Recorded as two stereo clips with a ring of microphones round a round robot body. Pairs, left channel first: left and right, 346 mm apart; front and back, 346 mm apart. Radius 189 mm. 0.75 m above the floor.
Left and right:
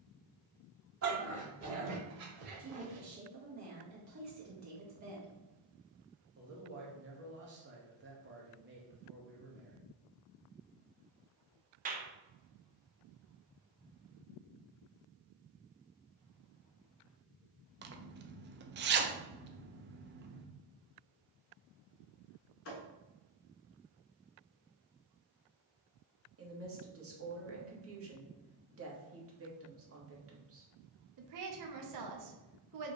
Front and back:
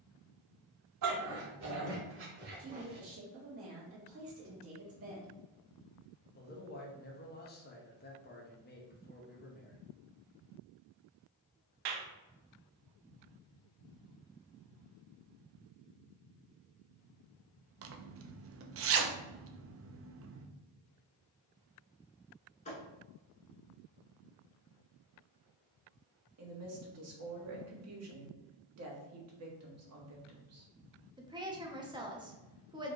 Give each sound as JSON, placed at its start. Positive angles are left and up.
{"t": 1.0, "sound": "a dog barking", "azimuth_deg": -145, "distance_m": 1.6}
{"t": 2.6, "sound": "a woman speaking", "azimuth_deg": -130, "distance_m": 1.4}
{"t": 6.3, "sound": "a man speaking", "azimuth_deg": -50, "distance_m": 0.9}
{"t": 11.8, "sound": "a clap", "azimuth_deg": -160, "distance_m": 0.7}
{"t": 17.8, "sound": "a zipper", "azimuth_deg": -140, "distance_m": 0.5}
{"t": 22.6, "sound": "a thud", "azimuth_deg": 60, "distance_m": 0.8}
{"t": 26.4, "sound": "a woman speaking", "azimuth_deg": -140, "distance_m": 1.4}
{"t": 31.2, "sound": "a woman speaking", "azimuth_deg": -105, "distance_m": 0.9}